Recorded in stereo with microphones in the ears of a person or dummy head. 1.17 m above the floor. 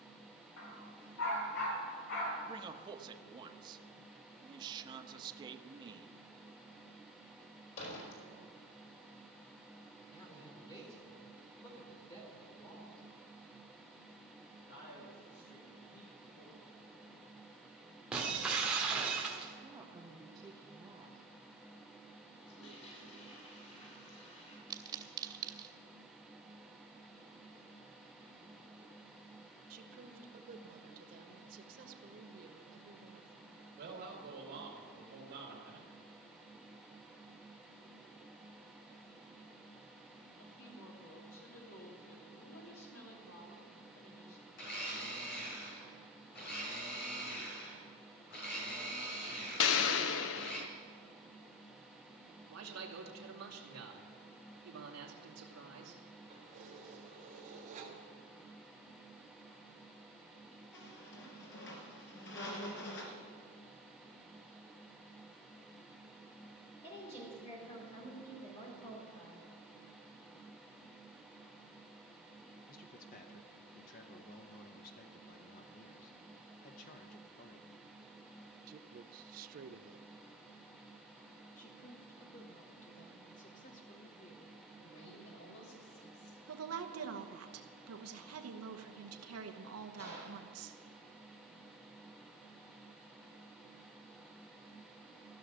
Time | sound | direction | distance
0.6 | a dog barking | 75° left (ahead or behind) | 2.5 m
2.5 | a man speaking | 25° right (ahead or behind) | 0.8 m
7.8 | a door slam | 65° left (ahead or behind) | 4 m
10.0 | a man speaking | 20° left (ahead or behind) | 4 m
14.7 | a man speaking | 50° left (ahead or behind) | 2.5 m
18.1 | breaking glass | 5° right (ahead or behind) | 1.5 m
19.6 | a woman speaking | 15° right (ahead or behind) | 0.7 m
22.4 | a toilet flushing | 80° left | 5.5 m
24.7 | a pop | 20° right (ahead or behind) | 1.3 m
29.7 | a woman speaking | 45° right (ahead or behind) | 1.3 m
33.8 | a man speaking | 50° right (ahead or behind) | 3 m
40.4 | a woman speaking | 75° left (ahead or behind) | 3 m
44.5 | a blender | 60° left (ahead or behind) | 4.5 m
49.6 | an explosion | 75° left (ahead or behind) | 0.7 m
52.5 | a man speaking | 75° right (ahead or behind) | 2 m
56.3 | keys jangling | 40° right (ahead or behind) | 1.5 m
60.7 | a squeak | 70° left (ahead or behind) | 3 m
66.8 | a woman speaking | 30° left (ahead or behind) | 3 m
72.7 | a man speaking | 45° left (ahead or behind) | 0.8 m
78.7 | a man speaking | 45° right (ahead or behind) | 0.5 m
81.6 | a woman speaking | 40° left (ahead or behind) | 1.2 m
84.8 | a woman speaking | 80° left | 5 m
86.5 | a woman speaking | 75° right (ahead or behind) | 1.0 m
90.0 | a gunshot | 60° left (ahead or behind) | 5 m